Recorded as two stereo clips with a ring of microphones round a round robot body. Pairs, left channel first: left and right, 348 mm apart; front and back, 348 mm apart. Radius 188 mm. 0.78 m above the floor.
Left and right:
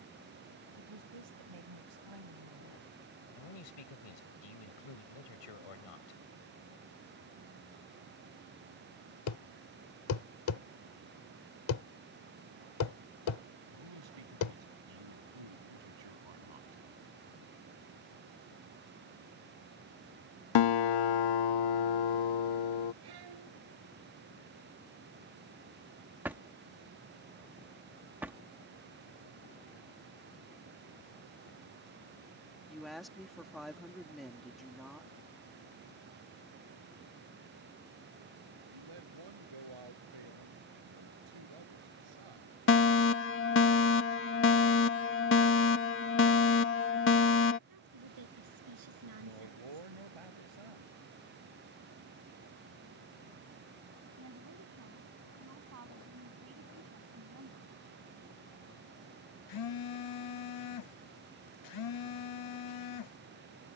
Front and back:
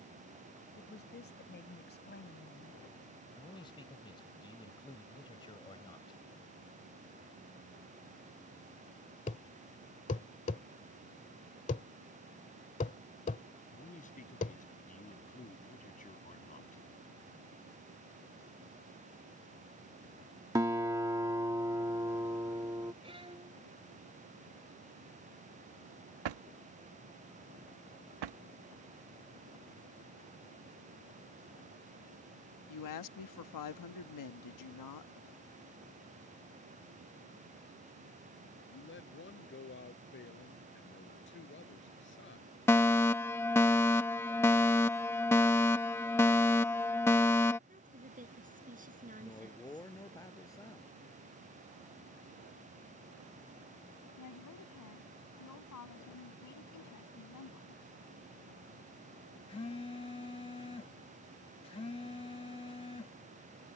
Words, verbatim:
It was this that made me explain to him. When you speak of music, do you include literature or not? When you speak of music, do you include literature or not? You asked me for five hundred men, did you not? You let one go out failing, and two others inside. That's ridiculous, specious nonsense. No war, no battle side.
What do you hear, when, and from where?
0.8 s a woman speaking: 60° right
3.4 s a man speaking: 80° left
9.3 s a thud: 70° left
13.7 s a man speaking: 70° right
20.6 s a guitar: 100° left
23.0 s a violin: 105° right
26.2 s a drawer: 175° right
32.7 s a woman speaking: straight ahead
38.7 s a man speaking: 55° right
42.7 s a fire alarm: 75° left
47.7 s a woman speaking: 115° right
49.2 s a man speaking: 80° right
54.2 s a woman speaking: 35° right
59.5 s a phone buzzing: 75° left